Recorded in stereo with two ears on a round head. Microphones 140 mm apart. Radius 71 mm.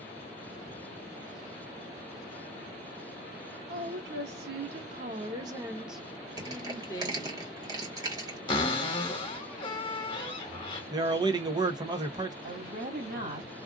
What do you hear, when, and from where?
3.7 s a woman speaking: 80° right, 1.2 m; by 7.4 s 30° left (ahead or behind), 1.4 m
6.4 s crushing: 25° right (ahead or behind), 1.2 m
8.5 s a cupboard door: 35° left (ahead or behind), 1.1 m
10.9 s a man speaking: 25° right (ahead or behind), 0.6 m
12.4 s a woman speaking: 55° right (ahead or behind), 1.5 m